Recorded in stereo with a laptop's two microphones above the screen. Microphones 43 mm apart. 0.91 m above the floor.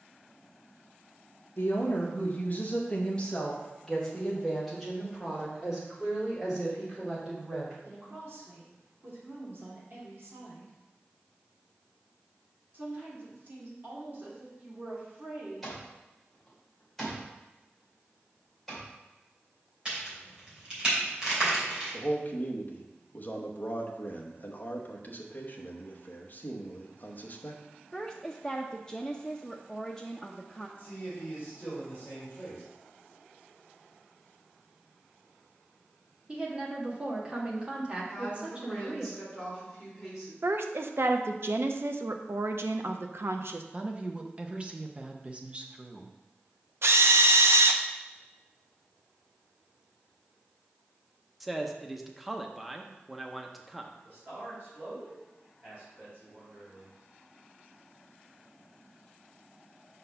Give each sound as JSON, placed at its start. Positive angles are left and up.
{"t": 1.6, "sound": "a woman speaking", "side_deg": 55, "distance_m": 1.0}
{"t": 7.8, "sound": "a woman speaking", "side_deg": -60, "distance_m": 2.5}
{"t": 12.7, "sound": "a woman speaking", "side_deg": -45, "distance_m": 2.0}
{"t": 15.6, "sound": "an alarm clock", "side_deg": 0, "distance_m": 2.0}
{"t": 19.9, "sound": "a crack", "side_deg": -25, "distance_m": 3.0}
{"t": 21.9, "sound": "a man speaking", "side_deg": 45, "distance_m": 0.9}
{"t": 27.9, "sound": "a woman speaking", "side_deg": 10, "distance_m": 0.6}
{"t": 30.8, "sound": "a man speaking", "side_deg": 35, "distance_m": 2.0}
{"t": 36.3, "sound": "a woman speaking", "side_deg": -25, "distance_m": 1.3}
{"t": 38.1, "sound": "a woman speaking", "side_deg": -5, "distance_m": 3.0}
{"t": 40.4, "sound": "a woman speaking", "side_deg": -65, "distance_m": 0.6}
{"t": 43.7, "sound": "a woman speaking", "side_deg": -25, "distance_m": 0.6}
{"t": 46.8, "sound": "a drill", "side_deg": -75, "distance_m": 0.6}
{"t": 51.4, "sound": "a man speaking", "side_deg": 0, "distance_m": 0.7}
{"t": 54.0, "sound": "a man speaking", "side_deg": -40, "distance_m": 3.0}